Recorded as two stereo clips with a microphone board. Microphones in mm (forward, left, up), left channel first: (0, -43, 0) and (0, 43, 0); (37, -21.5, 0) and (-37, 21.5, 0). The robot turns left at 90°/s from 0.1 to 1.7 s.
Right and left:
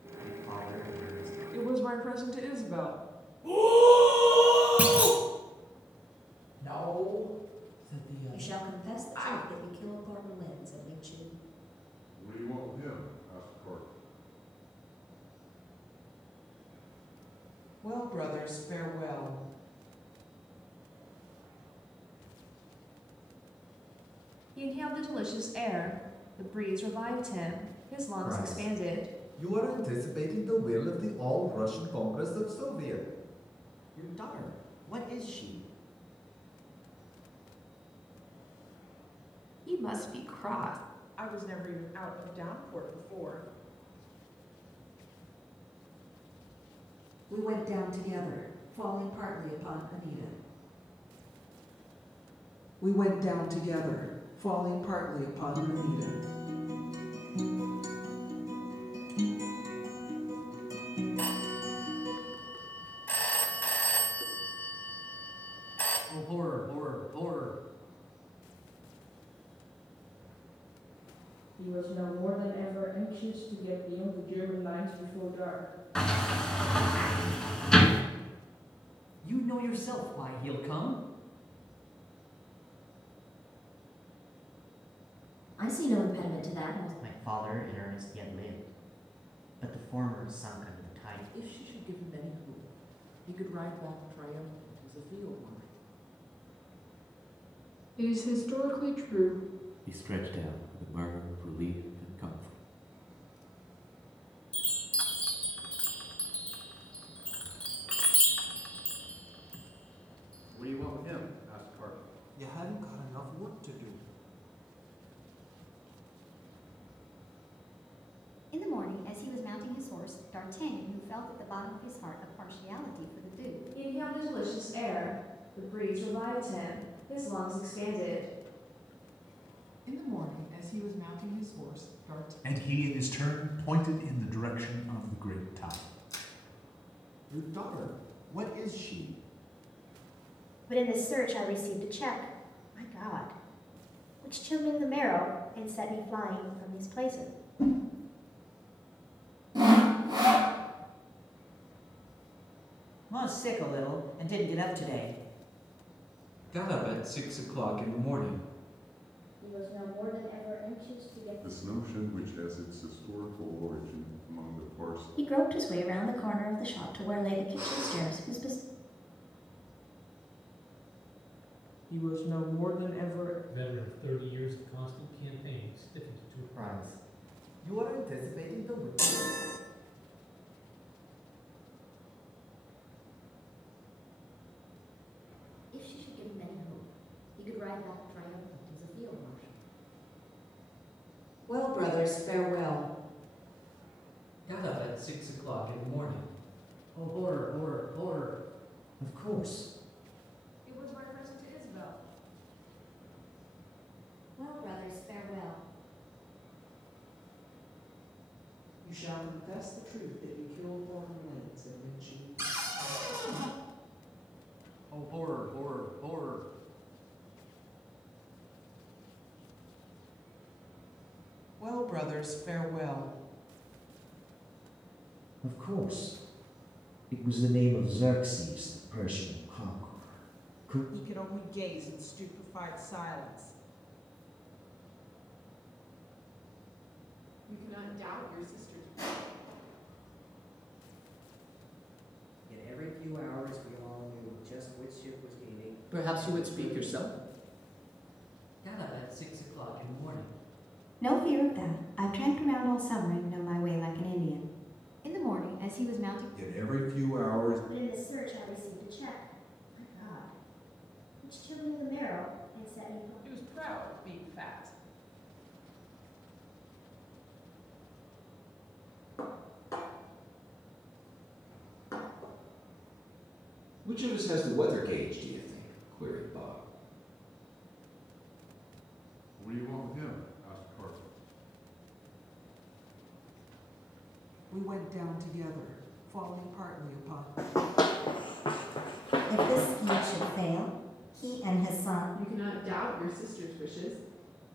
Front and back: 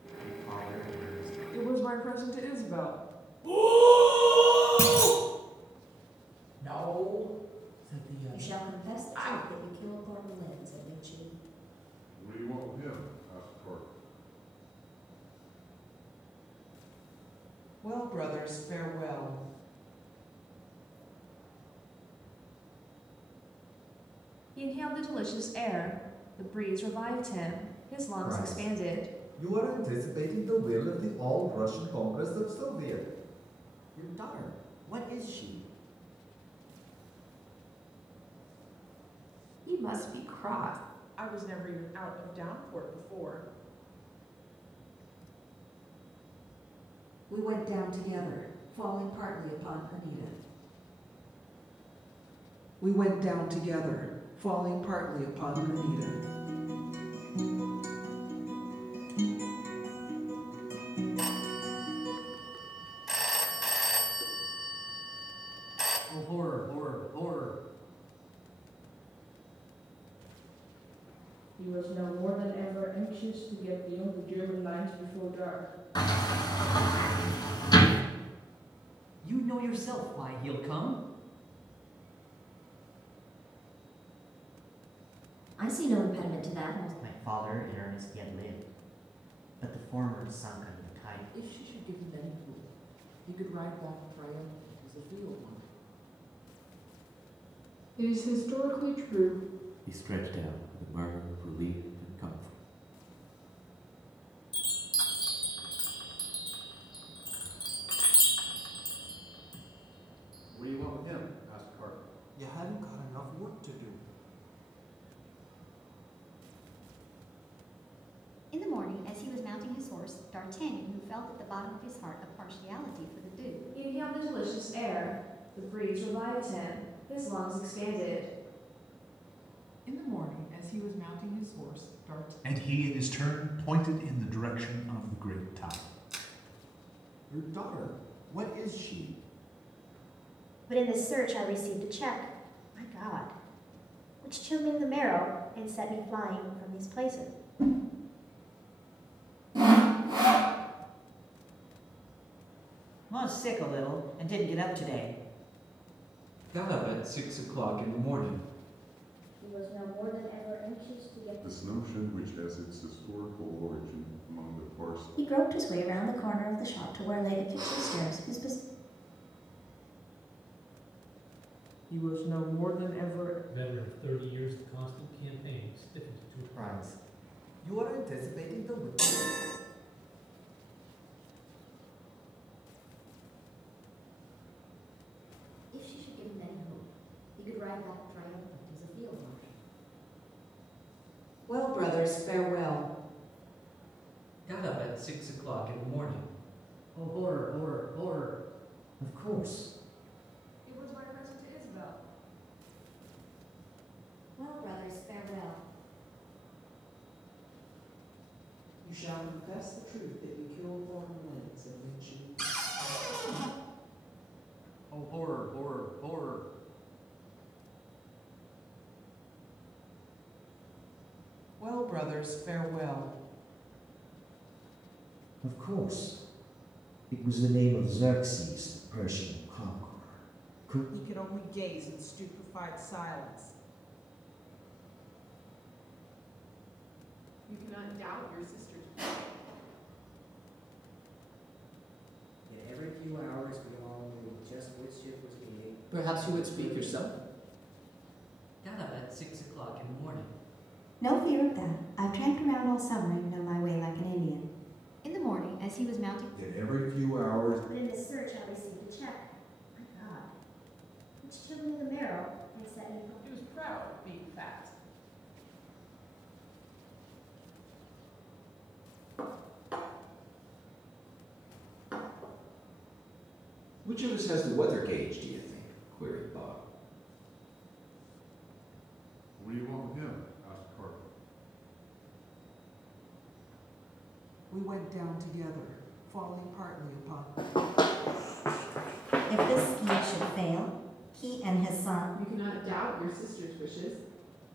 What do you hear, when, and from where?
0.2 s a man speaking: 50° right, 2 m; by 1.4 s 160° right, 2 m
1.5 s a woman speaking: 30° left, 1.3 m; by 3.0 s 10° left, 1.3 m
3.4 s a scream: 175° left, 3 m
4.8 s a clunk: 20° left, 0.7 m
6.6 s a woman speaking: 130° right, 3 m
8.3 s a woman speaking: 175° right, 3 m
12.2 s a man speaking: 160° right, 3.5 m
17.8 s a woman speaking: 95° right, 1.6 m
24.6 s a woman speaking: 30° left, 1.0 m
28.2 s a man speaking: 175° right, 2 m
34.0 s a man speaking: 165° right, 1.3 m
39.7 s a woman speaking: 175° right, 1.3 m
41.2 s a woman speaking: 140° right, 1.3 m
47.3 s a woman speaking: 145° left, 3 m
52.8 s a woman speaking: 135° right, 2.5 m
55.5 s a guitar: 100° left, 1.1 m
61.2 s a phone ringing: 130° right, 0.6 m
66.1 s a man speaking: 15° right, 1.3 m
71.6 s a woman speaking: 145° right, 2.5 m
76.0 s a sliding door: 10° right, 0.8 m
79.2 s a man speaking: 140° right, 1.6 m
85.6 s a woman speaking: 130° right, 2.5 m
87.0 s a man speaking: 155° left, 1.1 m
91.3 s a woman speaking: 160° left, 2 m
98.0 s a woman speaking: straight behind, 2.5 m
99.9 s a man speaking: 135° left, 1.3 m
104.5 s a chime: 15° right, 0.7 m
110.5 s a man speaking: 150° left, 2 m
112.4 s a man speaking: 130° left, 1.5 m
118.5 s a woman speaking: 100° right, 1.2 m
123.7 s a woman speaking: 145° right, 2.5 m
129.9 s a woman speaking: 90° left, 1.7 m
132.4 s a man speaking: 95° right, 1.2 m
135.7 s a camera shutter: 125° right, 0.9 m
137.3 s a man speaking: 115° left, 1.4 m
140.7 s a woman speaking: 140° right, 1.3 m
147.6 s a whoosh: 150° right, 2 m
149.6 s sawing: 125° left, 1.7 m
153.1 s a man speaking: 85° right, 1.1 m
156.5 s a man speaking: 175° right, 2.5 m
159.4 s a woman speaking: 150° left, 2.5 m
161.4 s a man speaking: 140° left, 1.9 m
165.2 s a woman speaking: 25° right, 1.4 m
167.6 s breathing: 150° left, 2 m
171.9 s a woman speaking: 75° right, 1.2 m
173.5 s a man speaking: 55° right, 2.5 m
176.6 s a man speaking: 60° left, 1.4 m
179.0 s a chime: 105° right, 0.6 m
185.7 s a woman speaking: 160° right, 2.5 m
191.5 s a woman speaking: 60° right, 2.5 m
194.5 s a man speaking: 115° right, 2.5 m
196.9 s a man speaking: 160° right, 2 m
199.0 s a man speaking: 175° right, 1.3 m
200.7 s a woman speaking: 170° right, 2 m
204.4 s a woman speaking: 145° left, 1.4 m
208.8 s a woman speaking: straight behind, 3.5 m
212.4 s a cupboard door: 50° left, 1.4 m
214.9 s a man speaking: 30° left, 1.1 m
221.6 s a woman speaking: 175° left, 1.1 m
225.4 s a man speaking: 150° left, 1.2 m
230.9 s a woman speaking: 60° right, 1.3 m
237.5 s a woman speaking: 90° left, 1.7 m
239.0 s crushing: 140° right, 3.5 m
242.5 s a man speaking: 175° left, 3.5 m
245.9 s a man speaking: 160° left, 2.5 m
248.6 s a man speaking: 115° right, 3 m
251.0 s a woman speaking: 25° right, 1.4 m
255.0 s a woman speaking: 55° left, 1.3 m
256.4 s a man speaking: straight behind, 3.5 m
257.7 s a woman speaking: 80° right, 2.5 m
263.2 s a woman speaking: 20° right, 1.2 m
269.2 s dishes clattering: 135° right, 1.6 m
273.9 s a man speaking: 115° left, 1.6 m
279.4 s a man speaking: 155° right, 2 m
284.5 s a woman speaking: 125° left, 1.3 m
287.4 s running footsteps: 30° right, 0.7 m; by 290.3 s 120° right, 1.8 m
289.3 s a woman speaking: 105° right, 1.7 m
292.1 s a woman speaking: 160° left, 2.5 m